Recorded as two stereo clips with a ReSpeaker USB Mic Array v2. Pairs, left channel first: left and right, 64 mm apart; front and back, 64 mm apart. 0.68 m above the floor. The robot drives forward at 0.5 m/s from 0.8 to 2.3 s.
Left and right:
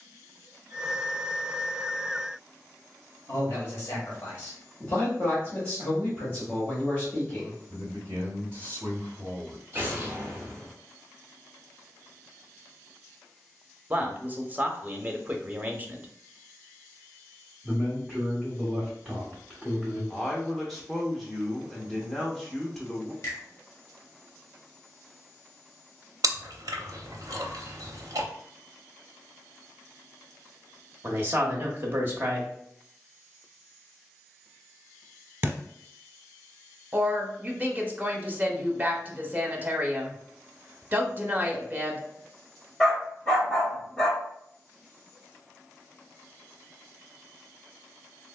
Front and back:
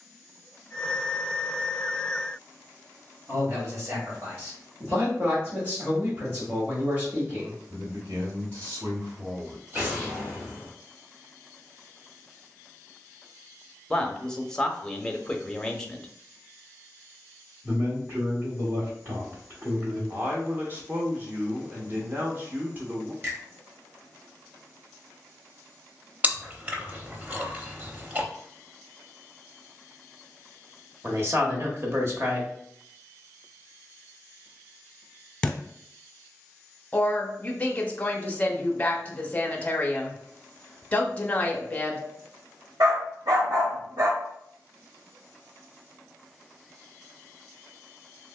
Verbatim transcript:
Apply the blacksmith's homely principle when you are speaking. Then it began to swing forwards. Blount whistled softly and made a quick rearrangement. The men turned the left top to go to the... I will expose you and denounce you to the... When they saw the Nook, the birds cried, Or you think it's going to send you back to the sanitarium. Don't deny it, Beb.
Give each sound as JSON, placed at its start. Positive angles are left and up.
{"t": 3.3, "sound": "a man speaking", "azimuth_deg": 140, "distance_m": 1.9}
{"t": 4.8, "sound": "a man speaking", "azimuth_deg": 145, "distance_m": 1.3}
{"t": 7.7, "sound": "a man speaking", "azimuth_deg": -145, "distance_m": 1.2}
{"t": 9.7, "sound": "an explosion", "azimuth_deg": -140, "distance_m": 1.3}
{"t": 13.9, "sound": "a man speaking", "azimuth_deg": -65, "distance_m": 0.5}
{"t": 17.6, "sound": "a man speaking", "azimuth_deg": 180, "distance_m": 1.4}
{"t": 20.1, "sound": "a man speaking", "azimuth_deg": 170, "distance_m": 0.7}
{"t": 23.2, "sound": "a finger snap", "azimuth_deg": 135, "distance_m": 1.4}
{"t": 26.2, "sound": "chewing", "azimuth_deg": -115, "distance_m": 0.6}
{"t": 31.0, "sound": "a man speaking", "azimuth_deg": -140, "distance_m": 0.9}
{"t": 35.4, "sound": "a thud", "azimuth_deg": -70, "distance_m": 0.7}
{"t": 36.9, "sound": "a woman speaking", "azimuth_deg": -50, "distance_m": 0.6}
{"t": 42.8, "sound": "a dog barking", "azimuth_deg": 170, "distance_m": 1.1}